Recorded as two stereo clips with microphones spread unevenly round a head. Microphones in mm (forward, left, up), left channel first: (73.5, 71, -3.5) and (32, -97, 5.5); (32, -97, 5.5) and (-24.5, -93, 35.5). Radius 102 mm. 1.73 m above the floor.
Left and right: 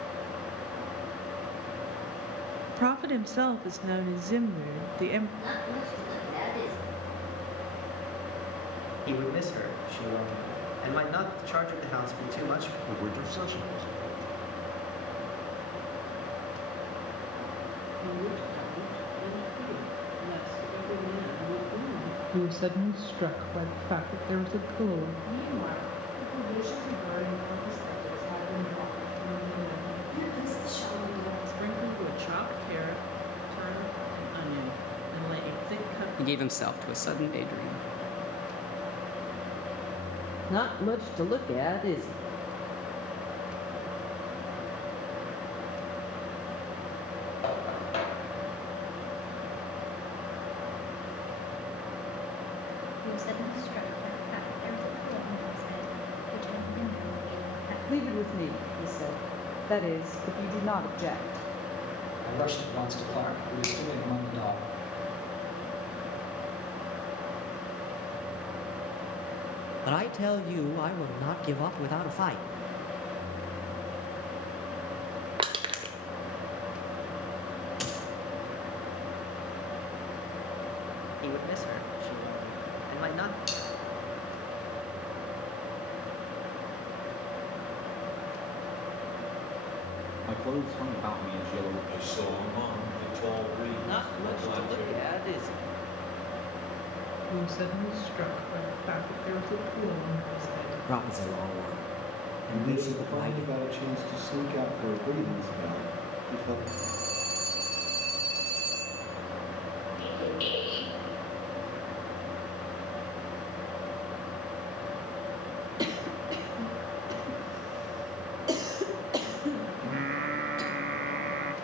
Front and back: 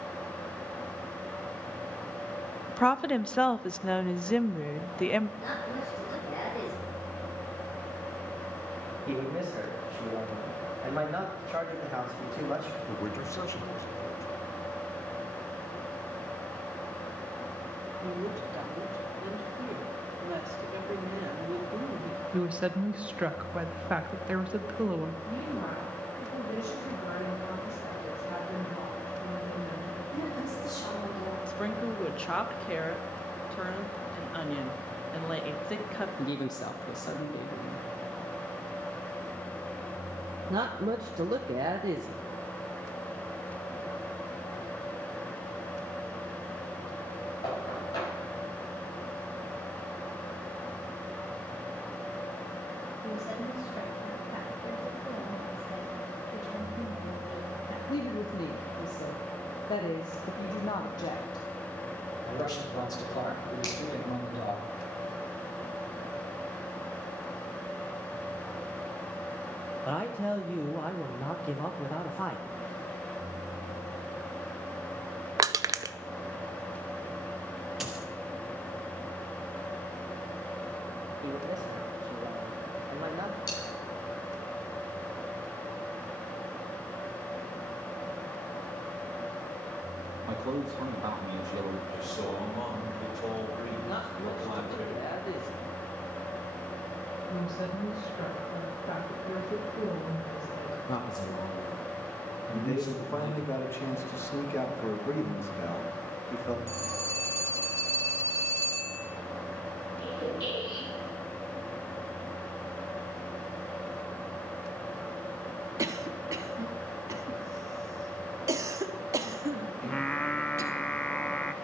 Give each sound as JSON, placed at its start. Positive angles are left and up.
{"t": 2.7, "sound": "a woman speaking", "azimuth_deg": -90, "distance_m": 0.6}
{"t": 5.4, "sound": "a woman speaking", "azimuth_deg": -40, "distance_m": 8.0}
{"t": 9.1, "sound": "a man speaking", "azimuth_deg": 95, "distance_m": 2.5}
{"t": 12.9, "sound": "a man speaking", "azimuth_deg": -35, "distance_m": 1.7}
{"t": 18.0, "sound": "a woman speaking", "azimuth_deg": -145, "distance_m": 1.6}
{"t": 22.3, "sound": "a woman speaking", "azimuth_deg": -160, "distance_m": 0.9}
{"t": 25.2, "sound": "a woman speaking", "azimuth_deg": -45, "distance_m": 7.5}
{"t": 30.1, "sound": "a woman speaking", "azimuth_deg": 15, "distance_m": 4.0}
{"t": 31.5, "sound": "a woman speaking", "azimuth_deg": -80, "distance_m": 0.9}
{"t": 36.2, "sound": "a man speaking", "azimuth_deg": 40, "distance_m": 0.7}
{"t": 40.5, "sound": "a woman speaking", "azimuth_deg": 150, "distance_m": 0.5}
{"t": 47.4, "sound": "knocking", "azimuth_deg": 20, "distance_m": 5.0}
{"t": 53.0, "sound": "a woman speaking", "azimuth_deg": 50, "distance_m": 3.0}
{"t": 57.9, "sound": "a woman speaking", "azimuth_deg": 0, "distance_m": 1.0}
{"t": 62.2, "sound": "a man speaking", "azimuth_deg": 15, "distance_m": 4.5}
{"t": 63.6, "sound": "a finger snap", "azimuth_deg": 5, "distance_m": 4.0}
{"t": 69.8, "sound": "a man speaking", "azimuth_deg": 95, "distance_m": 0.8}
{"t": 75.4, "sound": "crushing", "azimuth_deg": -170, "distance_m": 0.5}
{"t": 77.8, "sound": "a dropped coin", "azimuth_deg": 170, "distance_m": 1.2}
{"t": 81.2, "sound": "a man speaking", "azimuth_deg": 115, "distance_m": 1.1}
{"t": 83.5, "sound": "a dropped coin", "azimuth_deg": -15, "distance_m": 5.0}
{"t": 90.3, "sound": "a man speaking", "azimuth_deg": 170, "distance_m": 0.9}
{"t": 91.9, "sound": "a man speaking", "azimuth_deg": 30, "distance_m": 6.0}
{"t": 93.8, "sound": "a woman speaking", "azimuth_deg": 30, "distance_m": 1.7}
{"t": 97.3, "sound": "a woman speaking", "azimuth_deg": 40, "distance_m": 1.9}
{"t": 100.9, "sound": "a man speaking", "azimuth_deg": 0, "distance_m": 0.9}
{"t": 102.5, "sound": "a man speaking", "azimuth_deg": -55, "distance_m": 2.5}
{"t": 106.7, "sound": "a phone ringing", "azimuth_deg": -55, "distance_m": 6.0}
{"t": 109.9, "sound": "a squeak", "azimuth_deg": 40, "distance_m": 4.0}
{"t": 115.8, "sound": "a cough", "azimuth_deg": -175, "distance_m": 1.1}
{"t": 119.8, "sound": "singing", "azimuth_deg": -85, "distance_m": 0.8}